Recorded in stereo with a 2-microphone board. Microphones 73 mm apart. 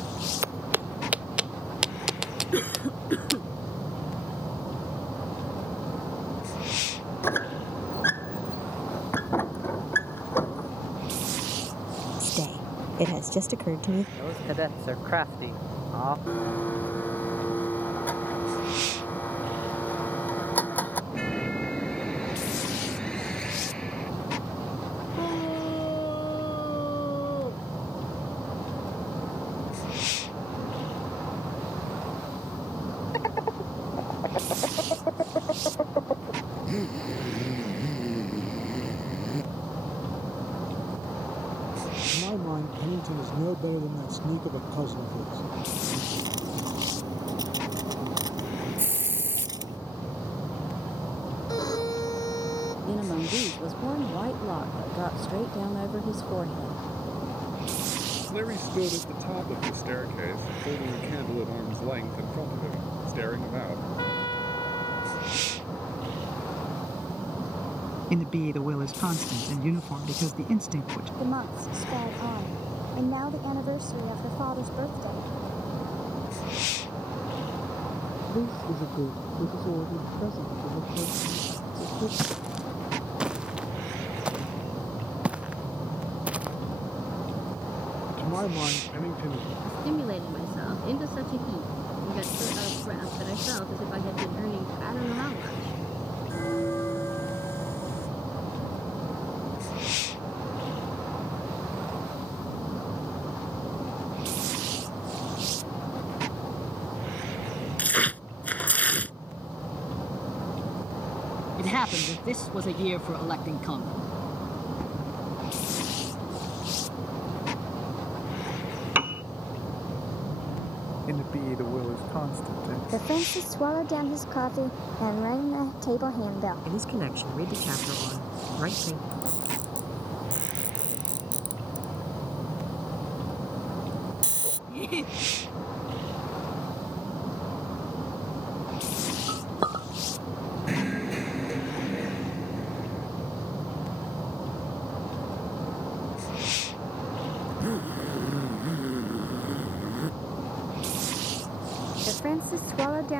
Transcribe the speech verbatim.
Stay. It has just occurred to me. Those cadets are crafty. Aw. In my mind, Pennington is no better than that sneak of a cousin of his. In among these was one white lock that dropped straight down over his forehead. Larry stood at the top of the staircase, holding a candle at arm's length in front of him, staring about. In the bee, the will is constant and uniform because the instinct would. The months sped on, and now the anniversary of her father's birthday. This is a good, disordered present for the person. To my mind, Pennington is. Stimulated myself into such a heat and got so out of breath that I felt as if I had been earning I don't know how much. It happened that this was a year for electing Congress. In the bee, the will is constant. The Francis swallowed down his coffee and rang the table handbell. In this connection, read the chapter on right thing. Francis swallowed down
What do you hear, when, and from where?
0.4 s footsteps: 40° right (ahead or behind); by 3.4 s centre (ahead or behind)
2.5 s a cough: 25° left (ahead or behind)
7.2 s a squeak: 30° left (ahead or behind)
12.2 s a woman speaking: 35° right (ahead or behind)
14.2 s a man speaking: 40° right (ahead or behind)
16.3 s a blender: 25° left (ahead or behind)
21.1 s a chime: 10° left (ahead or behind)
25.2 s a scream: 85° left
33.1 s laughter: 50° left (ahead or behind)
36.5 s a zipper: 10° left (ahead or behind)
42.1 s a man speaking: 55° right (ahead or behind)
46.1 s cutlery clinking: 65° right (ahead or behind)
48.8 s a hiss: 30° right (ahead or behind)
51.5 s a violin: 60° left (ahead or behind)
52.9 s a woman speaking: centre (ahead or behind)
58.3 s a man speaking: 30° right (ahead or behind)
64.0 s a trumpet: 80° left
68.1 s a man speaking: 10° right (ahead or behind)
71.2 s a woman speaking: 80° right
78.3 s a woman speaking: 70° left (ahead or behind)
82.2 s footsteps: 10° right (ahead or behind); by 86.6 s 20° right (ahead or behind)
88.2 s a man speaking: 25° left (ahead or behind)
89.6 s a woman speaking: 20° right (ahead or behind)
96.3 s a bell: 35° left (ahead or behind)
107.8 s tearing paper: 25° left (ahead or behind)
111.6 s a man speaking: 10° left (ahead or behind)
114.8 s a thud: 10° right (ahead or behind)
119.0 s a piano: 30° right (ahead or behind)
121.1 s a man speaking: 30° left (ahead or behind)
122.9 s a woman speaking: 60° left (ahead or behind)
126.7 s a man speaking: 35° right (ahead or behind)
129.1 s a camera shutter: 80° right
134.7 s a giggle: 20° left (ahead or behind)
139.3 s a clink: 85° right
140.7 s knocking: centre (ahead or behind)
147.5 s a zipper: 30° right (ahead or behind)
152.1 s a woman speaking: 20° right (ahead or behind)